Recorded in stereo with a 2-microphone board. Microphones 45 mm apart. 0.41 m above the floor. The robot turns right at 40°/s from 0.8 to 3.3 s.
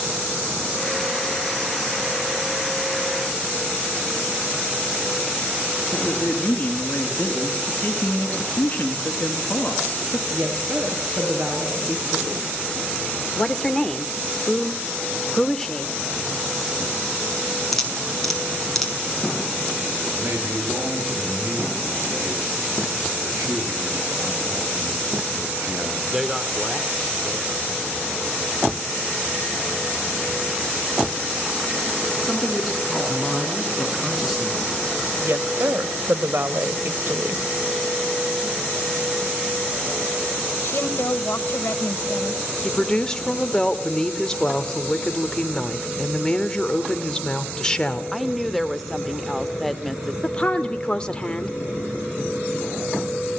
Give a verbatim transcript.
What was their duty in the way of business to hasten the execution of their cause? Yes, sir, said the valet peacefully. What is her name? Who, who is she? May belong to the new They got what? Something which is called mind or consciousness. Yes, sir, said the valet hastily. Yin Zhou walked to Redmond's desk. He produced from a belt beneath his blouse a wicked-looking knife, and the manager opened his mouth to shout. I knew there was something else, said Missus The pond to be close at hand.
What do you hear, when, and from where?
5.9 s a man speaking: 40° left (ahead or behind), 4 m
10.3 s a woman speaking: 55° right (ahead or behind), 7 m
13.3 s a woman speaking: 10° left (ahead or behind), 0.9 m
17.7 s dripping: 10° left (ahead or behind), 5 m
20.1 s a man speaking: 55° right (ahead or behind), 8 m
26.0 s a man speaking: 10° right (ahead or behind), 1.4 m
32.2 s a man speaking: 5° left (ahead or behind), 5.5 m
35.2 s a woman speaking: 55° right (ahead or behind), 1.4 m
40.6 s a woman speaking: 60° left (ahead or behind), 1.5 m
42.6 s a woman speaking: 15° left (ahead or behind), 1.4 m
48.1 s a woman speaking: centre (ahead or behind), 0.8 m
50.2 s a woman speaking: 20° left (ahead or behind), 1.1 m